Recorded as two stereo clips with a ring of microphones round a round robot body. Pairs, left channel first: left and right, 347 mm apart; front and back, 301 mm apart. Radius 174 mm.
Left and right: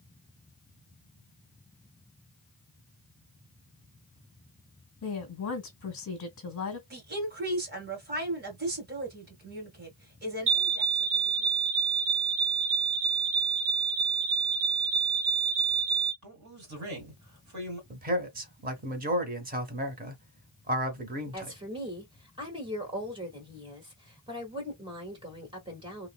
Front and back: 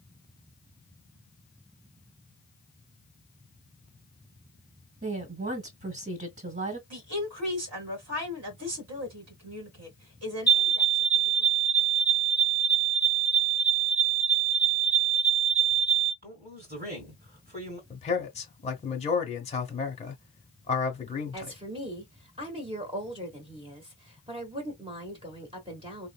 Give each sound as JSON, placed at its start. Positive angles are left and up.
{"t": 5.0, "sound": "a woman speaking", "azimuth_deg": 135, "distance_m": 1.4}
{"t": 6.9, "sound": "a woman speaking", "azimuth_deg": -150, "distance_m": 1.8}
{"t": 10.5, "sound": "a fire alarm", "azimuth_deg": -125, "distance_m": 2.5}
{"t": 16.2, "sound": "a woman speaking", "azimuth_deg": -120, "distance_m": 2.5}
{"t": 17.9, "sound": "a man speaking", "azimuth_deg": -50, "distance_m": 0.9}
{"t": 21.3, "sound": "a woman speaking", "azimuth_deg": -140, "distance_m": 1.4}